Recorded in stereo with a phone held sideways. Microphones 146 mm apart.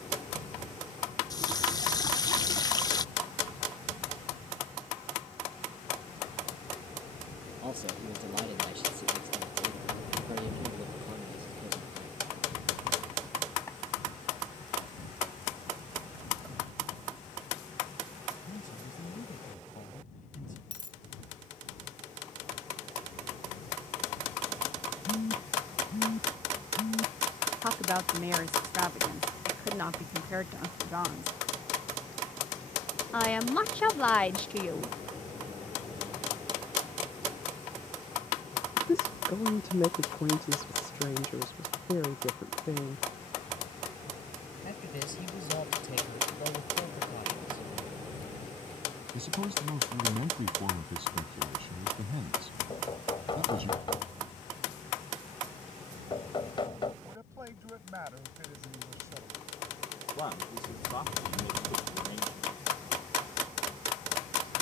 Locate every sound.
1.3 s a running tap: 30° left (ahead or behind)
7.6 s a man speaking: 40° right (ahead or behind)
13.7 s chopping: 20° left (ahead or behind)
18.5 s a man speaking: 70° left (ahead or behind)
20.7 s a dropped coin: 35° right (ahead or behind)
25.1 s a phone buzzing: 60° left (ahead or behind)
27.6 s a woman speaking: 15° right (ahead or behind)
33.1 s a woman speaking: 10° left (ahead or behind)
38.8 s a woman speaking: 20° left (ahead or behind)
44.6 s a man speaking: 85° left
49.1 s a man speaking: 45° right (ahead or behind)
52.7 s knocking: 40° left (ahead or behind)
57.0 s a man speaking: 20° right (ahead or behind)
60.2 s a man speaking: 35° left (ahead or behind)